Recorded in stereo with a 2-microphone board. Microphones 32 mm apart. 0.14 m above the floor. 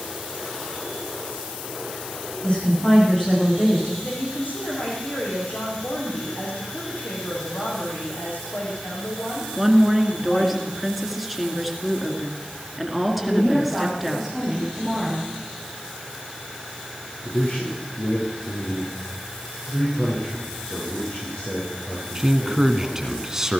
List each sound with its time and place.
2.4 s a woman speaking: 40° left (ahead or behind), 9 m
4.0 s a woman speaking: 80° left, 6 m
9.6 s a woman speaking: centre (ahead or behind), 2.0 m
13.2 s a woman speaking: 15° left (ahead or behind), 7.5 m
17.2 s a man speaking: 65° left (ahead or behind), 6.5 m
22.1 s a man speaking: 20° right (ahead or behind), 1.2 m